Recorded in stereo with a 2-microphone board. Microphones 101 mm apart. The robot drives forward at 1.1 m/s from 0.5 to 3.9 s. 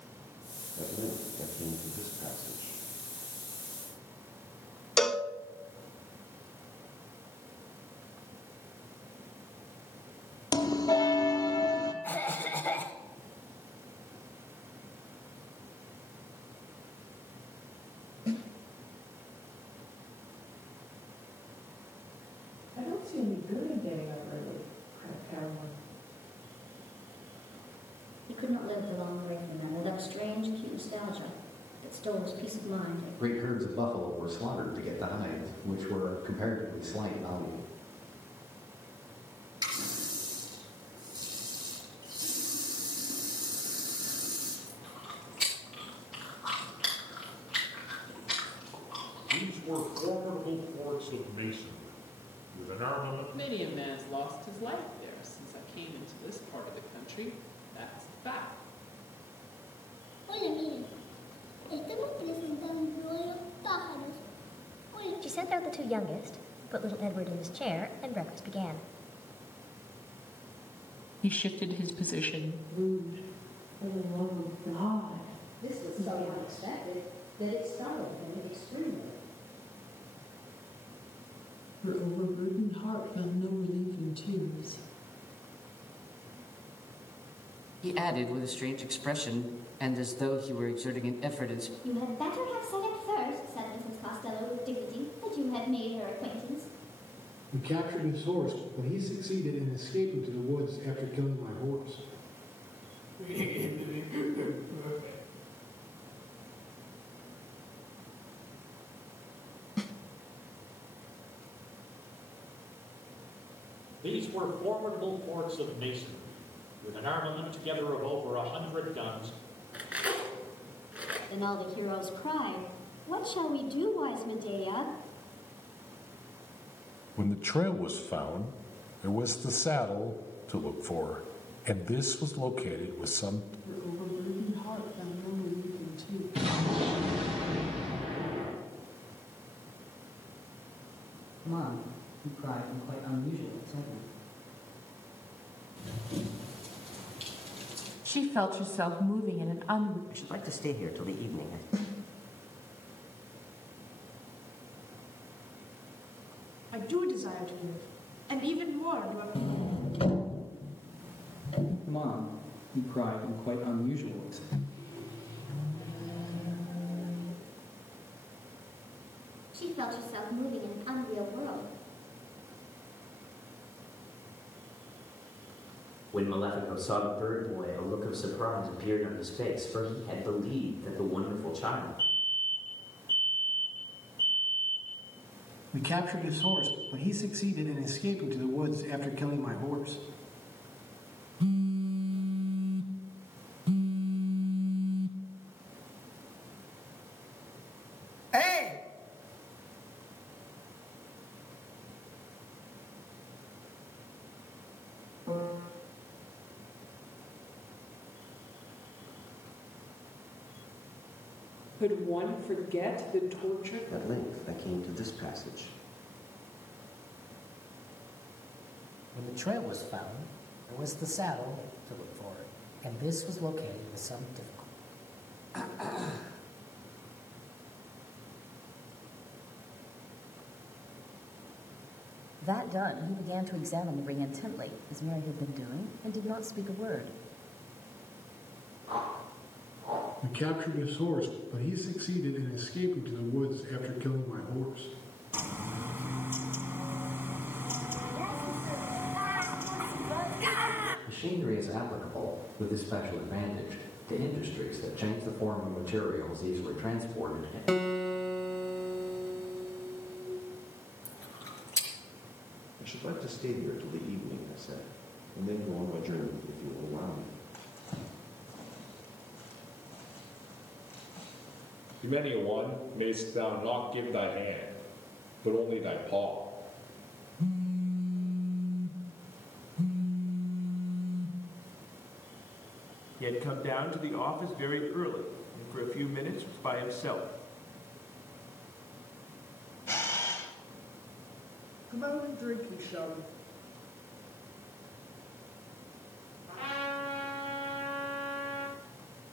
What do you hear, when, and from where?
0.8 s a man speaking: 40° right (ahead or behind), 4.5 m; by 2.8 s 25° right (ahead or behind), 6 m
5.0 s a cowbell: 5° left (ahead or behind), 0.7 m
10.5 s a bell: 40° left (ahead or behind), 1.1 m
12.0 s a cough: 20° left (ahead or behind), 1.1 m
18.3 s a snare drum: 40° right (ahead or behind), 4 m
22.8 s a woman speaking: 40° right (ahead or behind), 7.5 m
28.3 s a woman speaking: 65° right (ahead or behind), 4.5 m
33.2 s a man speaking: 45° right (ahead or behind), 6.5 m
39.6 s a running tap: 45° right (ahead or behind), 3.5 m
44.7 s chewing: 5° right (ahead or behind), 8 m
49.3 s a man speaking: 55° right (ahead or behind), 4.5 m
53.3 s a woman speaking: 40° left (ahead or behind), 4 m
60.3 s a child speaking: 60° left (ahead or behind), 2 m
65.2 s a woman speaking: 5° right (ahead or behind), 1.0 m
71.2 s a woman speaking: 15° left (ahead or behind), 1.2 m
72.7 s a woman speaking: 40° right (ahead or behind), 7.5 m
75.6 s a woman speaking: 45° right (ahead or behind), 3.5 m
81.8 s a woman speaking: 65° left (ahead or behind), 2.5 m
87.8 s a man speaking: 5° right (ahead or behind), 1.8 m
91.8 s a woman speaking: 5° left (ahead or behind), 7.5 m
97.5 s a man speaking: 45° right (ahead or behind), 4 m
103.2 s laughter: 70° right (ahead or behind), 5 m
109.8 s a snare drum: 5° left (ahead or behind), 0.9 m
114.0 s a man speaking: 70° right (ahead or behind), 6 m
119.7 s cutlery clinking: 15° right (ahead or behind), 1.8 m
121.3 s a woman speaking: 50° left (ahead or behind), 2.5 m
127.2 s a man speaking: 25° left (ahead or behind), 1.0 m
133.7 s a woman speaking: 40° left (ahead or behind), 1.9 m
136.3 s an explosion: 85° right, 6 m
141.4 s a man speaking: 5° right (ahead or behind), 7 m
145.8 s running footsteps: 85° right, 6.5 m; by 147.9 s 75° right (ahead or behind), 3.5 m
148.1 s a woman speaking: 25° right (ahead or behind), 1.8 m
150.1 s a man speaking: 25° left (ahead or behind), 1.7 m
151.7 s a snare drum: 30° right (ahead or behind), 3.5 m
156.7 s a woman speaking: 55° right (ahead or behind), 2.5 m
159.3 s a sliding door: 70° left (ahead or behind), 2 m
161.9 s a man speaking: 35° left (ahead or behind), 4.5 m
164.5 s a microwave: 35° left (ahead or behind), 1.1 m
169.5 s a woman speaking: 65° right (ahead or behind), 3.5 m
176.1 s a man speaking: centre (ahead or behind), 8 m
182.0 s a fire alarm: 45° right (ahead or behind), 6.5 m
185.7 s a man speaking: 25° right (ahead or behind), 2 m
191.4 s a phone buzzing: 65° right (ahead or behind), 0.7 m
198.3 s a shout: 10° left (ahead or behind), 1.1 m
205.3 s a piano: 50° right (ahead or behind), 1.5 m
211.8 s a woman speaking: 25° left (ahead or behind), 5.5 m
213.9 s a man speaking: 35° left (ahead or behind), 3 m
219.2 s a man speaking: 35° right (ahead or behind), 1.6 m
225.5 s throat clearing: centre (ahead or behind), 1.7 m
232.4 s a woman speaking: 30° right (ahead or behind), 1.0 m
238.9 s a whoosh: 60° right (ahead or behind), 3 m
240.2 s a man speaking: 20° left (ahead or behind), 3.5 m
245.3 s a bird: 20° right (ahead or behind), 0.6 m
251.1 s a man speaking: 20° right (ahead or behind), 7.5 m
257.7 s a guitar: centre (ahead or behind), 1.6 m
261.1 s chewing: 30° left (ahead or behind), 4.5 m
262.8 s a man speaking: 60° right (ahead or behind), 3 m
267.5 s a drawer: 20° left (ahead or behind), 6 m
272.0 s a man speaking: 70° right (ahead or behind), 3.5 m
277.4 s a phone buzzing: 75° right (ahead or behind), 3 m
283.2 s a man speaking: 25° left (ahead or behind), 2.5 m
289.9 s a camera shutter: 25° left (ahead or behind), 1.1 m
291.9 s a woman speaking: 25° right (ahead or behind), 3 m
296.5 s a trumpet: 70° right (ahead or behind), 6 m